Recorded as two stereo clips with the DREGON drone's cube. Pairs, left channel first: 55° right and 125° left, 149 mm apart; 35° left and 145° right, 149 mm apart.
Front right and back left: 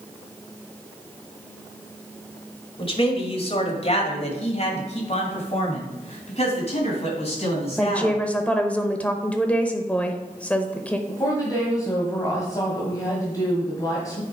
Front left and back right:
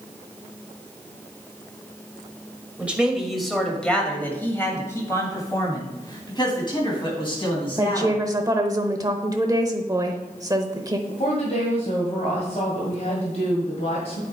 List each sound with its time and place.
2.8 s a man speaking: 70° right, 1.8 m; by 8.2 s 15° right, 3.5 m
7.8 s a woman speaking: 125° right, 0.9 m
11.1 s a woman speaking: 5° left, 1.9 m